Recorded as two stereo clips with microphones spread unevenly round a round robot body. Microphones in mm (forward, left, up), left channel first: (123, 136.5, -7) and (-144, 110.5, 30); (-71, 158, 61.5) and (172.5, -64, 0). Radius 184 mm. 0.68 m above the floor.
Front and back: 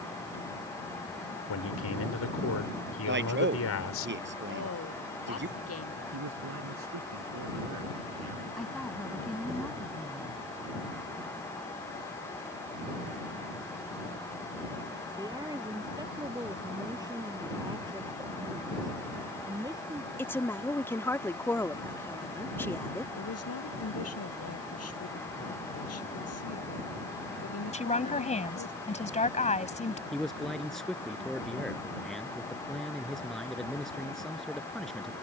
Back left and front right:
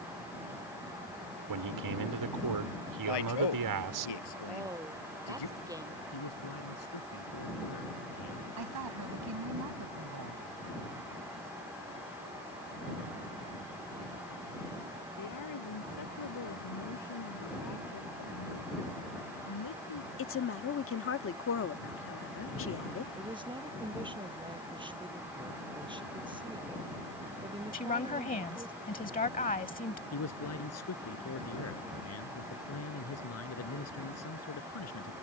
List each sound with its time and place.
1.5 s a man speaking: 35° right
3.1 s a man speaking: 140° left
4.5 s a woman speaking: 40° left
6.1 s a man speaking: 175° left
8.6 s a woman speaking: 85° right
15.2 s a woman speaking: 110° left
20.2 s a woman speaking: 85° left
23.1 s a woman speaking: 35° left
27.7 s a woman speaking: 70° left
30.1 s a man speaking: 95° left